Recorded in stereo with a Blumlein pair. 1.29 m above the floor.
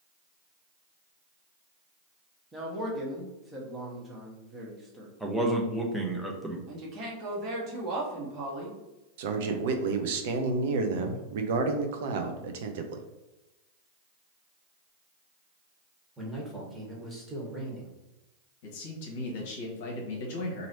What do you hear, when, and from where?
2.5 s a man speaking: 15° right, 1.1 m
5.2 s a man speaking: 5° right, 0.9 m
6.7 s a woman speaking: 35° right, 1.4 m
9.2 s a man speaking: 55° right, 0.6 m
16.2 s a man speaking: 5° right, 1.4 m
18.6 s a man speaking: 50° left, 1.0 m